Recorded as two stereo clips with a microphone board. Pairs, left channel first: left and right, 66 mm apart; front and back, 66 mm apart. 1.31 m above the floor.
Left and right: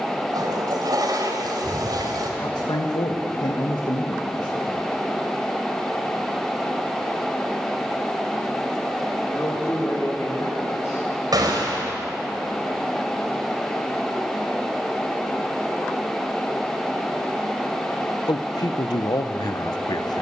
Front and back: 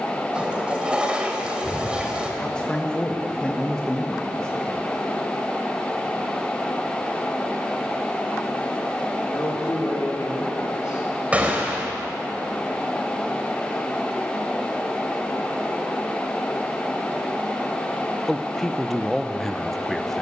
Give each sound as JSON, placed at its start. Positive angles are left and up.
{"t": 0.3, "sound": "a toilet flushing", "azimuth_deg": -105, "distance_m": 2.5}
{"t": 2.4, "sound": "a man speaking", "azimuth_deg": 80, "distance_m": 1.2}
{"t": 9.3, "sound": "a woman speaking", "azimuth_deg": 40, "distance_m": 3.5}
{"t": 11.3, "sound": "a gunshot", "azimuth_deg": -110, "distance_m": 4.0}
{"t": 18.3, "sound": "a man speaking", "azimuth_deg": 90, "distance_m": 0.9}